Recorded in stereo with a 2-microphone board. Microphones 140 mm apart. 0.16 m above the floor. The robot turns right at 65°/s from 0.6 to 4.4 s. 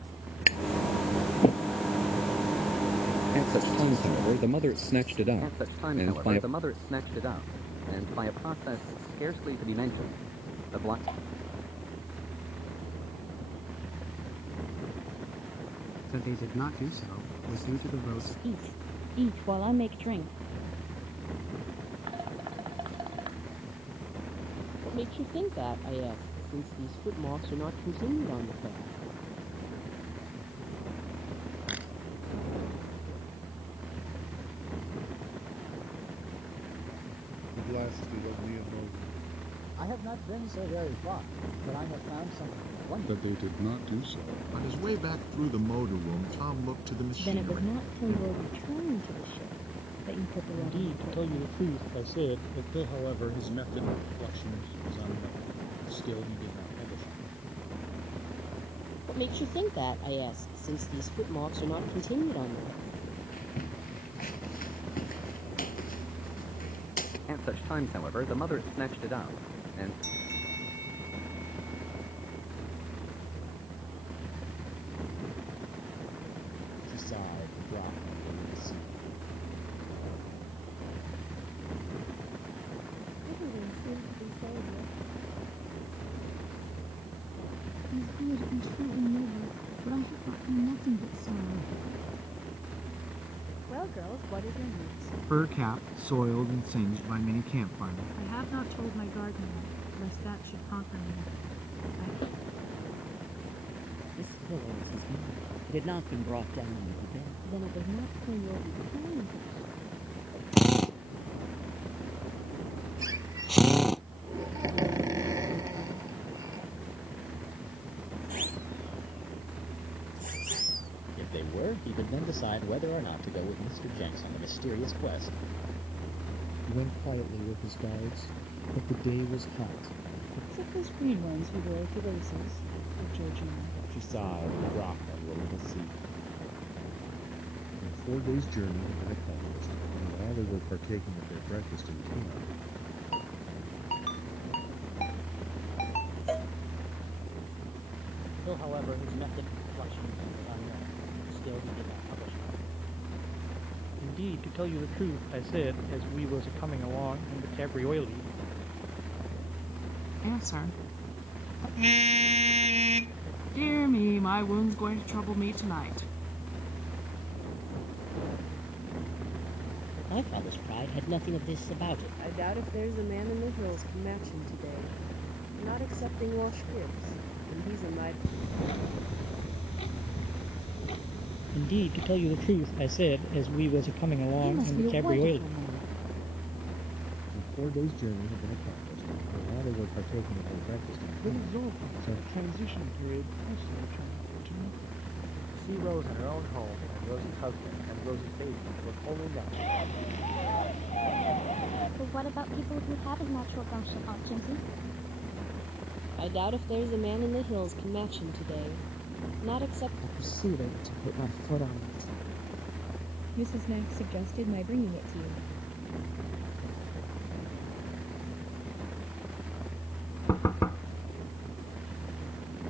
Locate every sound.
0.5 s tapping: 55° left (ahead or behind); by 1.6 s 45° left (ahead or behind)
3.3 s a man speaking: 165° right; by 6.4 s 95° right
5.4 s a man speaking: 25° right (ahead or behind)
11.1 s dripping: 40° left (ahead or behind)
16.1 s a man speaking: 25° left (ahead or behind)
18.4 s a woman speaking: 50° right (ahead or behind)
22.1 s dishes clattering: 35° right (ahead or behind)
24.9 s a woman speaking: centre (ahead or behind)
31.7 s a camera shutter: 10° right (ahead or behind)
37.5 s a man speaking: 80° right
39.8 s a man speaking: 30° right (ahead or behind)
43.1 s a man speaking: 45° right (ahead or behind)
44.5 s a man speaking: 40° right (ahead or behind)
47.2 s a woman speaking: 10° left (ahead or behind)
50.5 s a man speaking: 45° left (ahead or behind)
52.7 s a man speaking: 35° left (ahead or behind)
59.1 s a woman speaking: 30° left (ahead or behind)
62.8 s footsteps: 80° left; by 67.2 s 75° left (ahead or behind)
67.3 s a man speaking: 10° left (ahead or behind)
70.0 s a bell: 20° right (ahead or behind)
76.9 s a man speaking: 70° left (ahead or behind)
83.3 s a woman speaking: 65° right (ahead or behind)
87.9 s a woman speaking: 30° right (ahead or behind)
93.7 s a woman speaking: 5° left (ahead or behind)
95.3 s a man speaking: 10° right (ahead or behind)
98.2 s a woman speaking: 15° left (ahead or behind)
102.2 s a snare drum: 35° left (ahead or behind)
104.2 s a woman speaking: 15° right (ahead or behind)
107.5 s a woman speaking: 30° right (ahead or behind)
110.5 s a drill: centre (ahead or behind)
113.0 s a squeak: 25° right (ahead or behind)
118.3 s a siren: 70° right (ahead or behind); by 120.9 s 75° right (ahead or behind)
121.2 s a man speaking: 70° left (ahead or behind)
126.7 s a man speaking: 40° left (ahead or behind)
130.5 s a woman speaking: 55° right (ahead or behind)
133.9 s a man speaking: 5° left (ahead or behind)
137.8 s a man speaking: 25° left (ahead or behind)
143.1 s a ringtone: 55° left (ahead or behind)
146.3 s a cowbell: 5° left (ahead or behind)
148.4 s a man speaking: 40° right (ahead or behind)
154.0 s a man speaking: centre (ahead or behind)
160.2 s a woman speaking: 20° left (ahead or behind)
161.8 s a car horn: 50° right (ahead or behind)
163.6 s a woman speaking: 15° left (ahead or behind)
170.1 s a man speaking: 65° left (ahead or behind)
172.2 s a woman speaking: 80° right
178.2 s ticking: 50° left (ahead or behind)
181.5 s a man speaking: 65° left (ahead or behind)
184.4 s a woman speaking: 40° right (ahead or behind)
187.3 s a man speaking: 30° left (ahead or behind)
191.2 s a man speaking: 55° right (ahead or behind)
195.5 s a man speaking: 30° right (ahead or behind)
199.5 s a bird: 55° left (ahead or behind)
202.0 s a woman speaking: 15° left (ahead or behind)
206.2 s a woman speaking: 45° right (ahead or behind)
210.0 s a woman speaking: 40° left (ahead or behind)
213.4 s a woman speaking: 55° right (ahead or behind)
220.3 s knocking: 20° left (ahead or behind)